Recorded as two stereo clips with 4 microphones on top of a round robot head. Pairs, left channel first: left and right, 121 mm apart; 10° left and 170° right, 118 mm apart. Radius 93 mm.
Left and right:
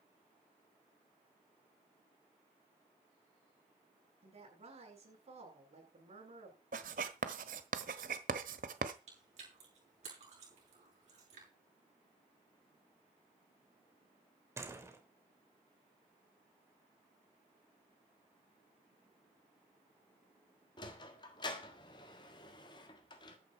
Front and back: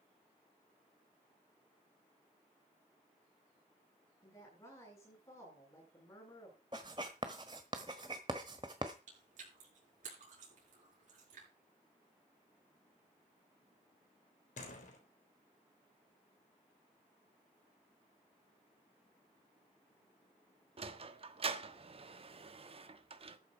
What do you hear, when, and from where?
4.2 s a woman speaking: 60° right, 10 m
6.7 s writing: 105° right, 1.2 m
9.1 s chewing: 135° right, 7.5 m
14.6 s a door slam: 25° right, 3.5 m
20.8 s a sliding door: 150° left, 1.5 m